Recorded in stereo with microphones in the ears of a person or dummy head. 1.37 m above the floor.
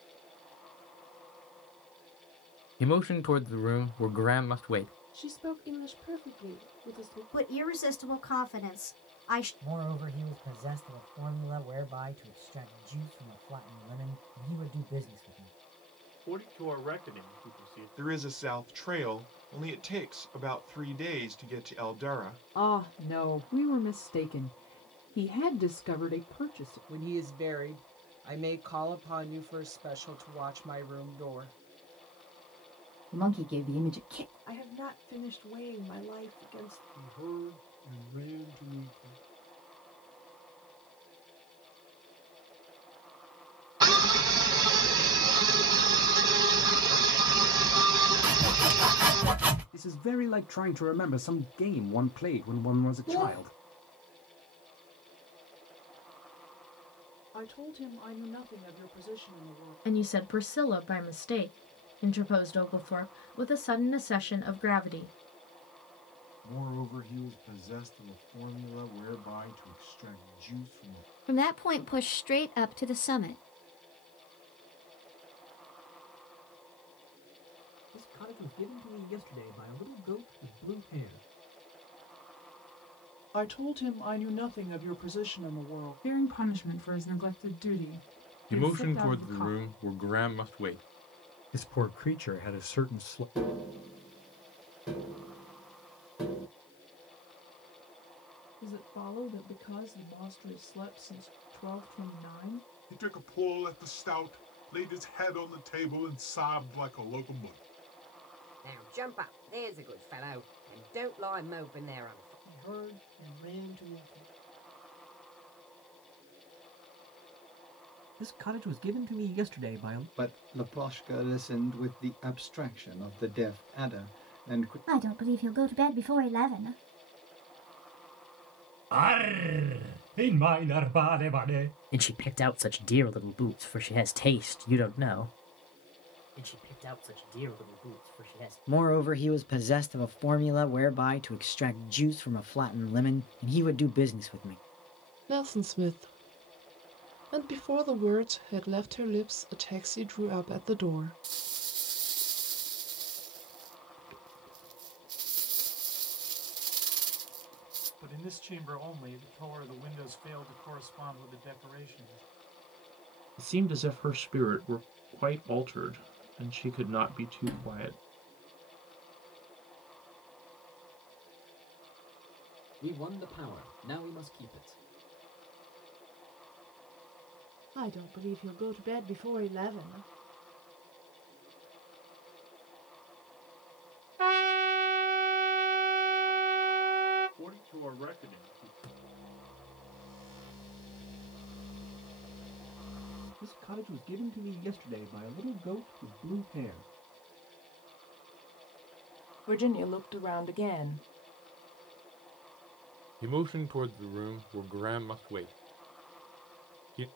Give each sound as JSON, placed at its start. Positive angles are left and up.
{"t": 2.8, "sound": "a man speaking", "side_deg": 70, "distance_m": 0.6}
{"t": 5.1, "sound": "a woman speaking", "side_deg": 20, "distance_m": 1.9}
{"t": 7.3, "sound": "a woman speaking", "side_deg": 80, "distance_m": 1.2}
{"t": 9.6, "sound": "a man speaking", "side_deg": -15, "distance_m": 0.8}
{"t": 16.3, "sound": "a man speaking", "side_deg": 5, "distance_m": 1.7}
{"t": 18.0, "sound": "a man speaking", "side_deg": -5, "distance_m": 1.3}
{"t": 22.6, "sound": "a woman speaking", "side_deg": 50, "distance_m": 0.5}
{"t": 26.9, "sound": "a woman speaking", "side_deg": -20, "distance_m": 1.1}
{"t": 33.1, "sound": "a woman speaking", "side_deg": -5, "distance_m": 1.8}
{"t": 34.5, "sound": "a woman speaking", "side_deg": 10, "distance_m": 1.1}
{"t": 37.0, "sound": "a man speaking", "side_deg": 20, "distance_m": 2.0}
{"t": 43.8, "sound": "a scream", "side_deg": -25, "distance_m": 1.3}
{"t": 48.2, "sound": "sawing", "side_deg": -10, "distance_m": 1.4}
{"t": 49.7, "sound": "a man speaking", "side_deg": 70, "distance_m": 0.5}
{"t": 53.1, "sound": "a child speaking", "side_deg": 20, "distance_m": 0.5}
{"t": 57.3, "sound": "a woman speaking", "side_deg": 20, "distance_m": 1.9}
{"t": 59.9, "sound": "a woman speaking", "side_deg": 55, "distance_m": 0.9}
{"t": 66.4, "sound": "a man speaking", "side_deg": 35, "distance_m": 2.0}
{"t": 71.3, "sound": "a woman speaking", "side_deg": 45, "distance_m": 0.6}
{"t": 77.9, "sound": "a man speaking", "side_deg": 75, "distance_m": 1.5}
{"t": 83.3, "sound": "a woman speaking", "side_deg": 30, "distance_m": 1.8}
{"t": 86.0, "sound": "a woman speaking", "side_deg": 65, "distance_m": 1.4}
{"t": 88.5, "sound": "a man speaking", "side_deg": 55, "distance_m": 0.9}
{"t": 91.5, "sound": "a man speaking", "side_deg": 55, "distance_m": 0.8}
{"t": 93.3, "sound": "tapping", "side_deg": -5, "distance_m": 1.6}
{"t": 98.6, "sound": "a woman speaking", "side_deg": 50, "distance_m": 1.1}
{"t": 102.9, "sound": "a man speaking", "side_deg": 80, "distance_m": 1.2}
{"t": 108.6, "sound": "a man speaking", "side_deg": -15, "distance_m": 0.6}
{"t": 112.5, "sound": "a man speaking", "side_deg": 30, "distance_m": 2.0}
{"t": 118.2, "sound": "a man speaking", "side_deg": -60, "distance_m": 0.6}
{"t": 120.2, "sound": "a man speaking", "side_deg": -5, "distance_m": 1.7}
{"t": 124.9, "sound": "a woman speaking", "side_deg": -70, "distance_m": 0.6}
{"t": 128.9, "sound": "singing", "side_deg": -45, "distance_m": 0.5}
{"t": 131.9, "sound": "a man speaking", "side_deg": 45, "distance_m": 0.5}
{"t": 136.4, "sound": "a man speaking", "side_deg": 10, "distance_m": 1.6}
{"t": 138.7, "sound": "a man speaking", "side_deg": 40, "distance_m": 0.5}
{"t": 145.3, "sound": "a woman speaking", "side_deg": -35, "distance_m": 0.7}
{"t": 151.2, "sound": "a rattle", "side_deg": -25, "distance_m": 0.5}
{"t": 158.0, "sound": "a man speaking", "side_deg": -10, "distance_m": 2.0}
{"t": 163.4, "sound": "a man speaking", "side_deg": -35, "distance_m": 1.2}
{"t": 167.5, "sound": "a sliding door", "side_deg": -5, "distance_m": 2.0}
{"t": 172.8, "sound": "a man speaking", "side_deg": 20, "distance_m": 2.0}
{"t": 177.8, "sound": "a woman speaking", "side_deg": -40, "distance_m": 0.5}
{"t": 184.2, "sound": "a trumpet", "side_deg": -40, "distance_m": 0.8}
{"t": 187.4, "sound": "a man speaking", "side_deg": 30, "distance_m": 1.5}
{"t": 188.8, "sound": "a microwave", "side_deg": 25, "distance_m": 2.5}
{"t": 193.4, "sound": "a man speaking", "side_deg": -25, "distance_m": 1.9}
{"t": 199.5, "sound": "a woman speaking", "side_deg": 25, "distance_m": 0.6}
{"t": 203.2, "sound": "a man speaking", "side_deg": -30, "distance_m": 0.5}